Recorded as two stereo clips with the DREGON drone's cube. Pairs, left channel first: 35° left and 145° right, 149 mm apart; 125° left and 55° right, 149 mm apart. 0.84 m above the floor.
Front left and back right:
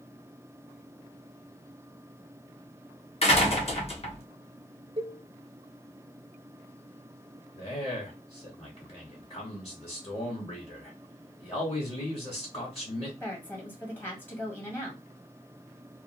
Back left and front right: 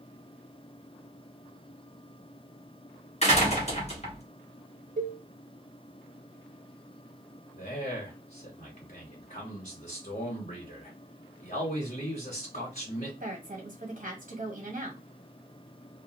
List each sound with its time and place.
3.2 s a door slam: 80° left, 1.1 m
5.0 s a cowbell: 90° right, 0.6 m
7.6 s a man speaking: 85° left, 1.1 m
13.2 s a woman speaking: 40° right, 1.5 m